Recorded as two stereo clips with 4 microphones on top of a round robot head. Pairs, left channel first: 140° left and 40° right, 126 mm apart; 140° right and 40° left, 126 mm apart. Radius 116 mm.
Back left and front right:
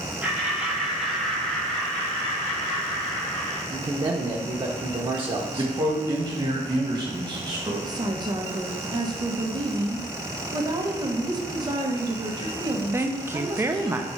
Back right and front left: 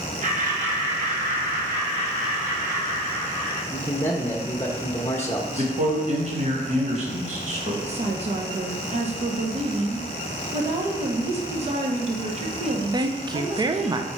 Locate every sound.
0.2 s laughter: 40° left, 2.5 m; by 3.6 s 70° left, 4 m
3.7 s a man speaking: 75° right, 0.9 m
5.6 s a man speaking: 15° left, 2 m
7.8 s a woman speaking: 15° left, 1.1 m
12.9 s a woman speaking: 15° left, 0.7 m